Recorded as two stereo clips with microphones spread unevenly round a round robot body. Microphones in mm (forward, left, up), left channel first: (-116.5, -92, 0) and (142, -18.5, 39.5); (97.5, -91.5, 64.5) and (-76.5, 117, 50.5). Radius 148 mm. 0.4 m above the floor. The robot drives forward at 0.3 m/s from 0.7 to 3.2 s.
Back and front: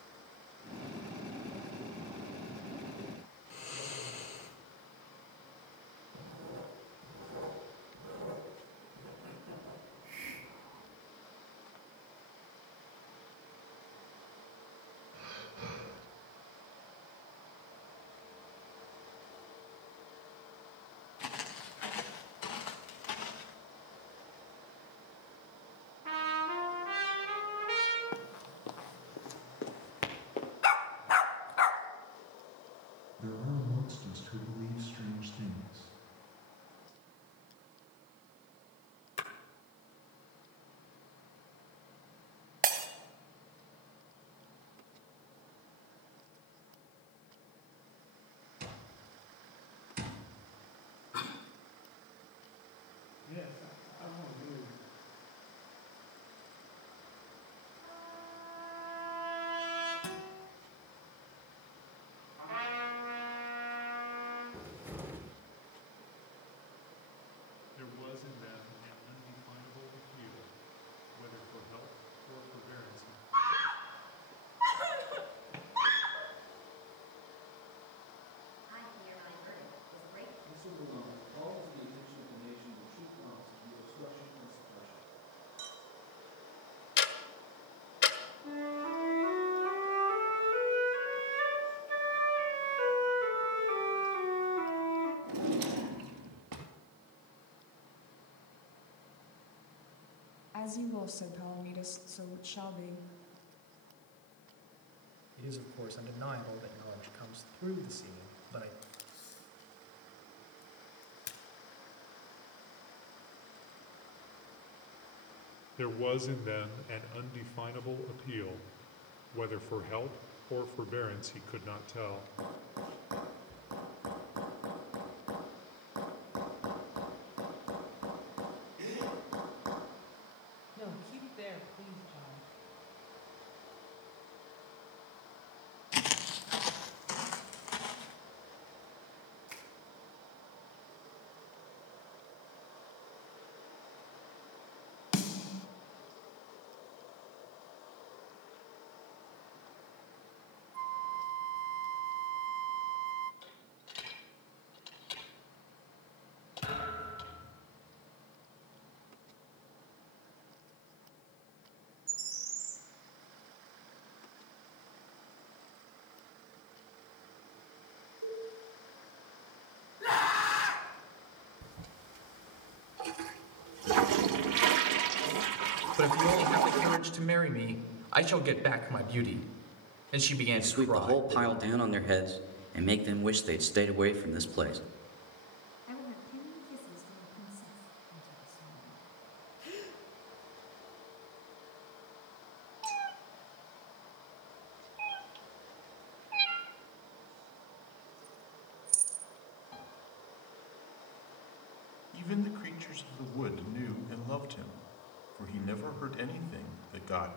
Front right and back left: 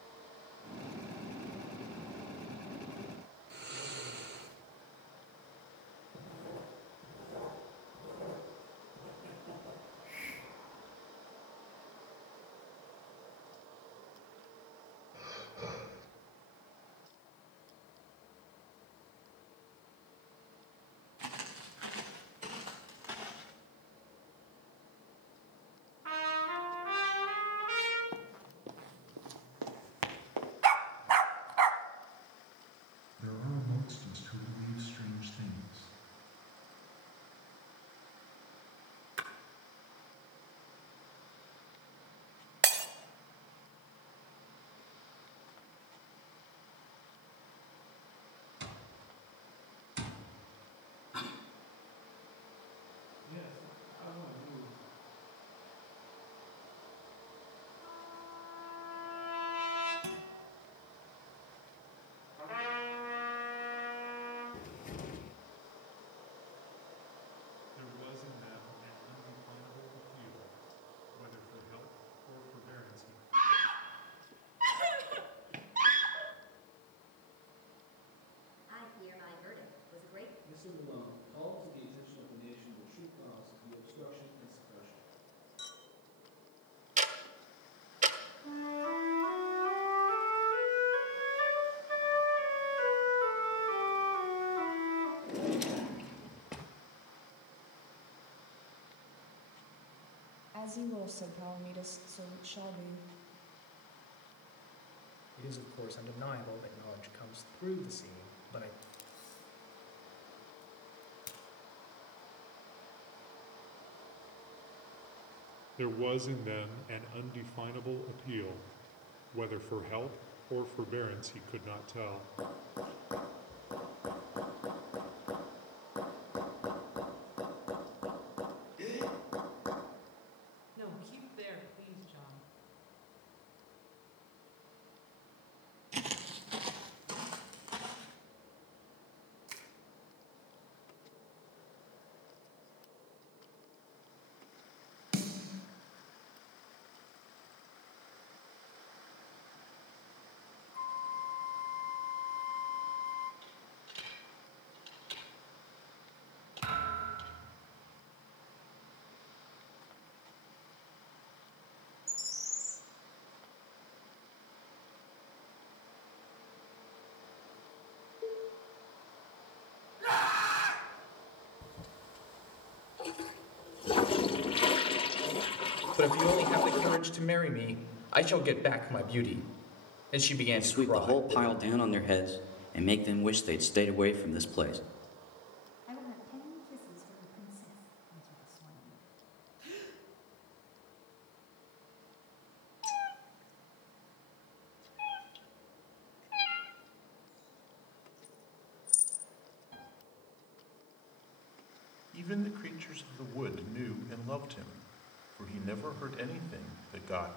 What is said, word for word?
There are amongst us who believe strange things. Yes, I want to do it. There was in them an undefinable appeal, whether for help or forbearance. I hear my verdict was great. Mister Malone, call to the attention of the nation the true cause of the obstruction and suppression. As you will, said Palamedes, so it shall be. It is, of course, undeniable that knowledge comes through the seeing, but I... There was in them an undefinable appeal, whether for help or forbearance he could not tell. But if you only have the courage to marry me, I shall get back my beauty. And she began to sweep cry. The whole pile down on their heads and make them wish they'd stayed away from this place. I will have ten kisses for the princess, answered the swan. Even the creatures of the wood knew and loved him, for he never hurt anything that got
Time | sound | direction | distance
3.5 | snoring | 155° left | 1.9 m
6.1 | writing | 65° left | 7 m
9.8 | a hiss | 45° left | 2.5 m
15.1 | breathing | 55° left | 1.8 m
21.2 | footsteps | 155° left | 2.5 m
26.1 | a trumpet | 90° left | 4 m
28.1 | running footsteps | 130° right | 0.9 m
30.6 | a dog barking | 145° left | 1.3 m
33.2 | a man speaking | 80° left | 3 m
39.2 | a splash | 145° left | 1.8 m
42.6 | breaking glass | 80° left | 1.4 m
48.6 | an alarm clock | 80° left | 2.5 m
51.1 | a cough | 140° right | 4 m
53.3 | a man speaking | 160° left | 5.5 m
57.8 | a trumpet | 45° left | 9 m
60.0 | a guitar | 160° left | 2.5 m
62.4 | a trumpet | 50° left | 9.5 m
64.5 | a cupboard door | 75° right | 0.5 m
67.8 | a man speaking | 170° left | 3.5 m
73.3 | a scream | 100° left | 1.0 m
78.7 | a woman speaking | 55° left | 7.5 m
80.5 | a man speaking | 70° left | 9 m
85.6 | a clink | 25° left | 3 m
87.0 | ticking | straight behind | 1.3 m
88.4 | a flute | 90° left | 4.5 m
95.2 | a drawer | 40° left | 2.5 m
100.5 | a woman speaking | 165° right | 2.5 m
105.4 | a man speaking | 5° right | 1.9 m
108.8 | tape being pulled | 125° right | 3 m
115.8 | a man speaking | 170° left | 1.0 m
122.4 | tapping | 30° left | 9.5 m
128.8 | a gasp | 45° left | 5.5 m
130.8 | a woman speaking | 110° left | 2 m
135.9 | footsteps | 165° right | 0.5 m
139.5 | crushing | 105° left | 2 m
145.1 | a snare drum | 170° right | 0.9 m
150.7 | a flute | 15° left | 0.8 m
153.4 | a dropped coin | 175° left | 5 m
156.6 | a thud | 130° left | 2.5 m
162.1 | a bird | 50° left | 3 m
168.2 | a cowbell | 45° left | 6.5 m
170.0 | a scream | 160° left | 2.5 m
171.6 | a toilet flushing | 20° left | 0.5 m
176.0 | a man speaking | 5° left | 1.8 m
180.5 | a man speaking | straight ahead | 1.3 m
185.9 | a woman speaking | 130° right | 3 m
189.6 | a gasp | 170° left | 4 m
192.8 | a cat meowing | 5° right | 0.9 m
199.7 | a piano | 170° right | 4.5 m
202.1 | a man speaking | 145° right | 2 m